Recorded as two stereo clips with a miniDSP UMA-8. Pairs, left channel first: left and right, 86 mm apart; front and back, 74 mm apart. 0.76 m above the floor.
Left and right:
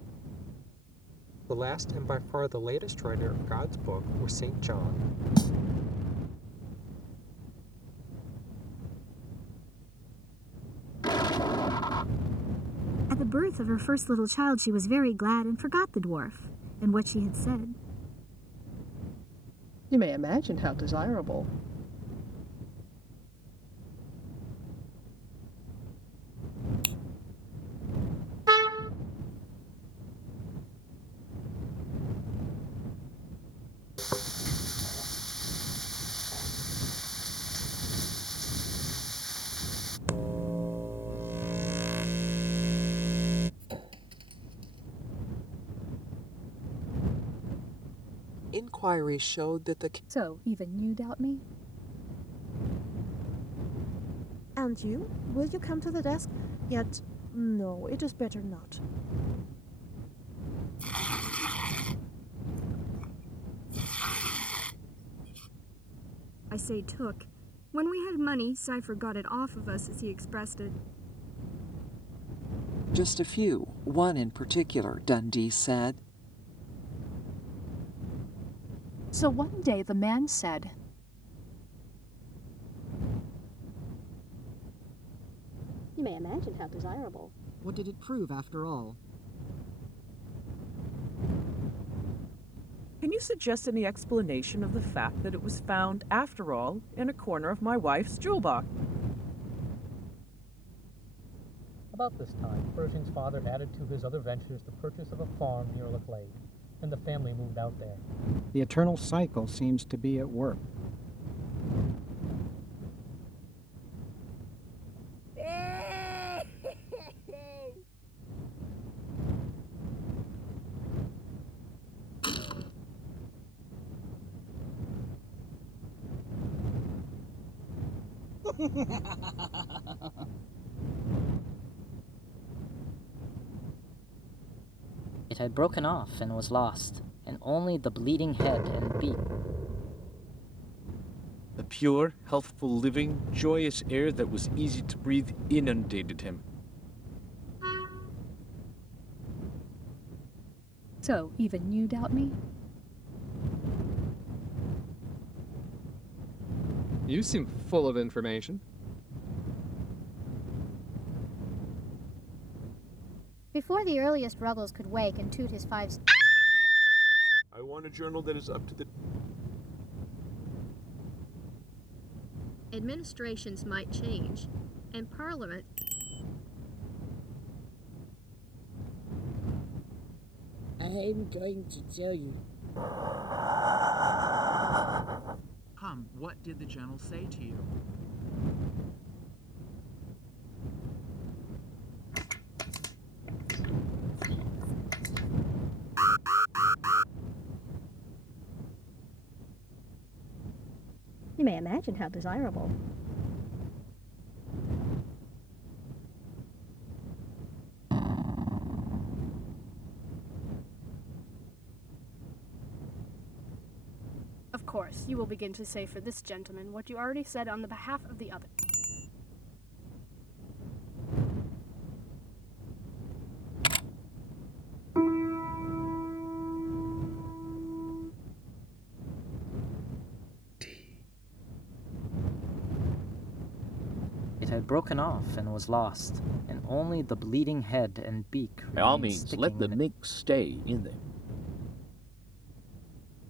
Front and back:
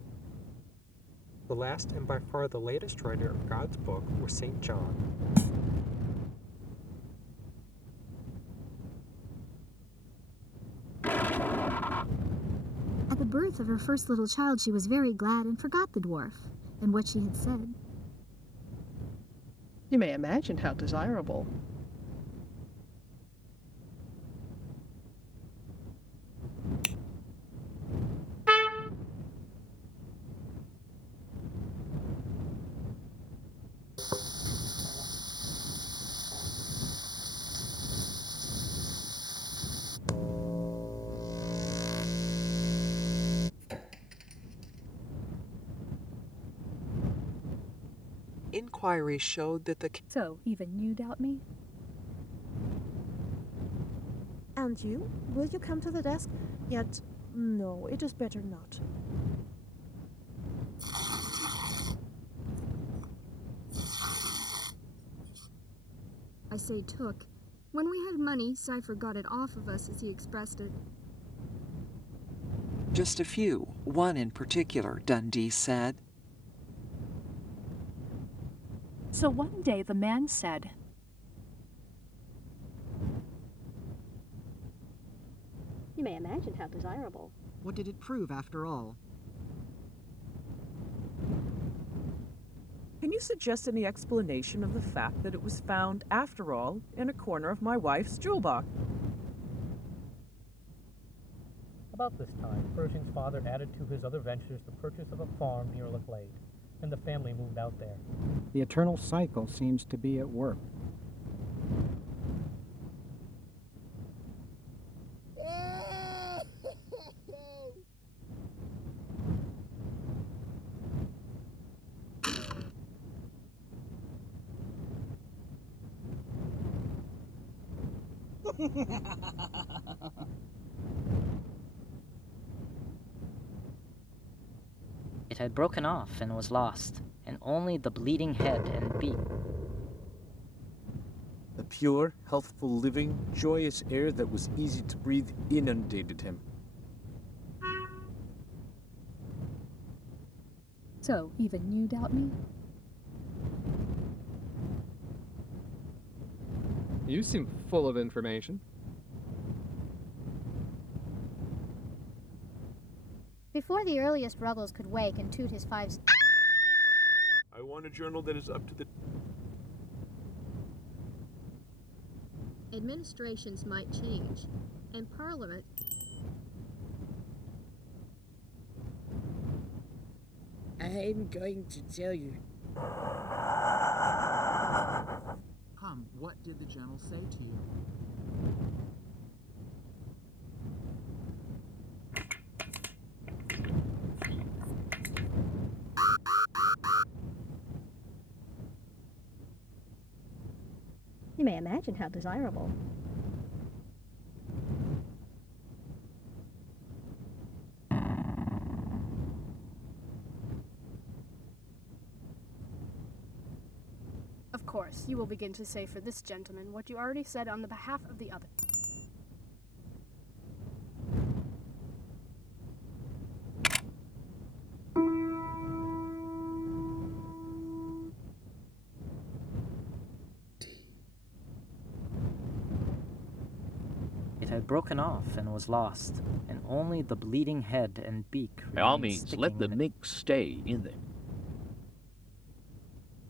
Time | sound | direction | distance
1.5 | a man speaking | 50° right | ?
5.4 | a snare drum | 120° left | ?
11.0 | an explosion | 60° left | ?
13.1 | a woman speaking | 150° right | ?
19.9 | a woman speaking | 90° right | ?
26.8 | scissors | 100° right | ?
28.5 | a trumpet | 115° right | ?
34.0 | frying | 175° left | ?
40.1 | a microwave | 30° right | ?
43.6 | a clink | 100° right | ?
48.5 | a woman speaking | 105° right | ?
50.1 | a woman speaking | 125° right | ?
54.6 | a woman speaking | 40° left | ?
60.8 | tearing paper | 165° left | ?
66.5 | a woman speaking | 150° right | ?
73.0 | a woman speaking | 85° left | ?
79.1 | a woman speaking | 130° left | ?
86.0 | a woman speaking | 110° right | ?
87.6 | a man speaking | 80° right | ?
93.0 | a woman speaking | 145° right | ?
101.9 | a man speaking | 50° right | ?
108.5 | a man speaking | 165° left | ?
115.4 | crying | 160° right | ?
122.2 | a gunshot | 80° left | ?
128.4 | laughter | 140° right | ?
135.3 | a man speaking | 75° left | ?
138.4 | an explosion | 140° right | ?
141.6 | a man speaking | 10° left | ?
147.6 | a trumpet | 125° right | ?
151.0 | a woman speaking | 10° right | ?
157.1 | a man speaking | 160° right | ?
163.5 | a woman speaking | 40° right | ?
166.1 | a scream | 5° right | ?
167.5 | a man speaking | 55° right | ?
172.7 | a woman speaking | 175° left | ?
175.8 | a bicycle bell | straight behind | ?
180.8 | a man speaking | 85° right | ?
182.8 | breathing | 50° right | ?
185.8 | a woman speaking | 170° left | ?
192.1 | a pop | 120° left | ?
196.0 | an alarm | 145° right | ?
201.4 | a woman speaking | 40° left | ?
207.9 | an explosion | 65° right | ?
214.5 | a woman speaking | 145° right | ?
218.6 | a bicycle bell | 10° right | ?
223.6 | a camera shutter | 85° left | ?
224.9 | a piano | 140° right | ?
230.6 | whispering | 170° right | ?
234.4 | a man speaking | 135° left | ?
238.8 | a man speaking | 105° right | ?